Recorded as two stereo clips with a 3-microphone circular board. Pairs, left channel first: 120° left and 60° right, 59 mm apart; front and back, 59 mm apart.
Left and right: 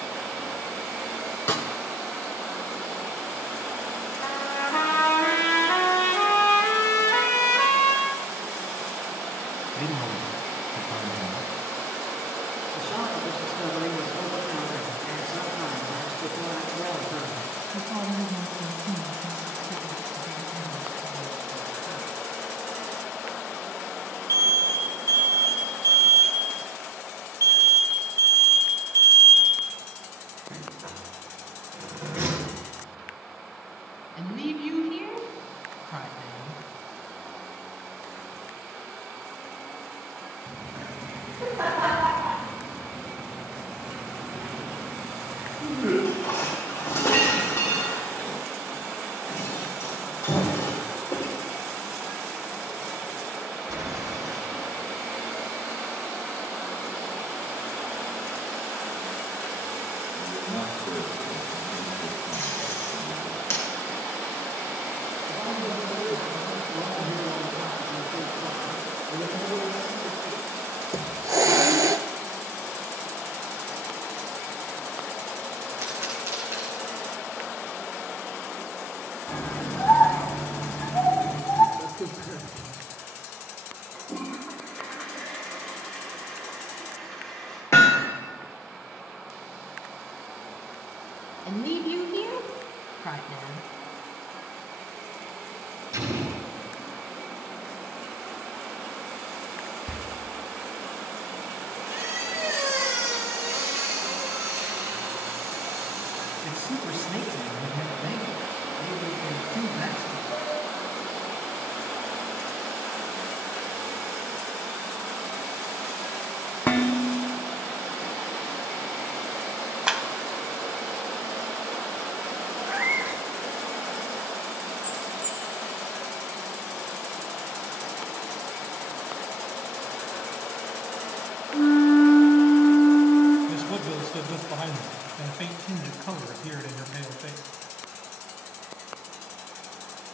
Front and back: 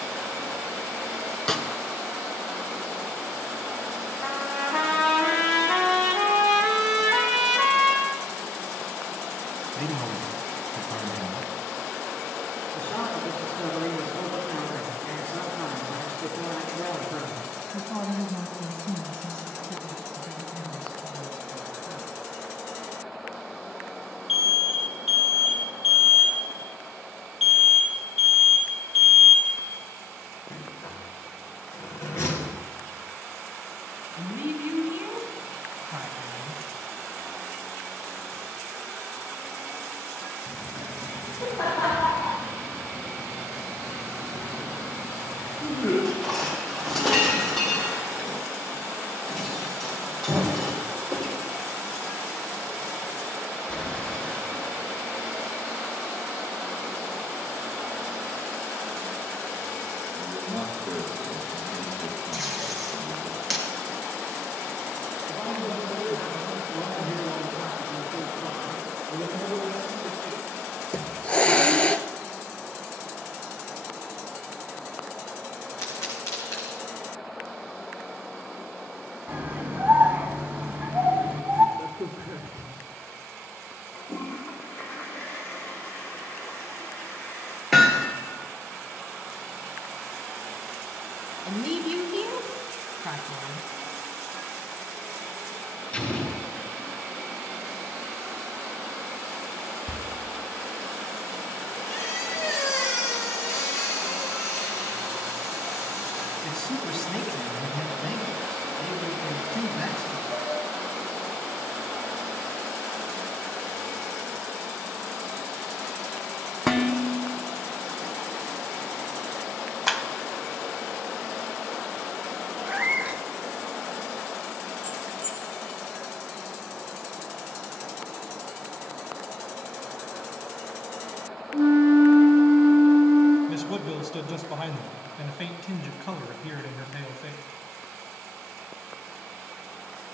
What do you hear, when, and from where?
1.5 s a snare drum: 80° left, 1.0 m
4.2 s a trumpet: 90° left, 3.5 m
9.8 s a man speaking: 50° left, 1.3 m
12.7 s a man speaking: 45° left, 2.5 m
17.7 s a woman speaking: 40° right, 1.4 m
24.3 s an alarm: 95° left, 5 m
30.5 s a rattle: 25° right, 2 m
34.2 s a woman speaking: 150° right, 1.4 m
40.5 s laughter: 5° right, 8 m
46.0 s dishes clattering: 85° left, 5.5 m
50.3 s a thud: 95° left, 4 m
53.7 s an explosion: 65° right, 6.5 m
60.2 s a man speaking: 100° left, 3.5 m
62.3 s tape being pulled: 90° left, 3 m
65.3 s a man speaking: 50° right, 3 m
70.9 s a hiss: 70° right, 0.7 m
75.8 s a pop: 30° right, 4.5 m
79.3 s a scream: 135° left, 1.7 m
81.8 s a crack: 175° left, 1.1 m
83.9 s a toilet flushing: 40° left, 6 m
87.7 s hammering: 90° left, 2 m
91.5 s a woman speaking: 110° left, 1.4 m
95.9 s an explosion: 65° right, 6.5 m
99.9 s a door slam: 115° right, 0.9 m
101.8 s a squeak: 25° right, 6 m
106.4 s a man speaking: 70° right, 1.4 m
110.3 s dishes clattering: 115° left, 6 m
116.7 s dishes clattering: 90° left, 0.9 m
119.9 s a clap: 90° right, 0.8 m
122.6 s a cat meowing: 115° right, 0.7 m
124.8 s a bell: 115° right, 1.0 m
131.5 s a flute: 130° left, 1.5 m
133.5 s a man speaking: 100° left, 1.0 m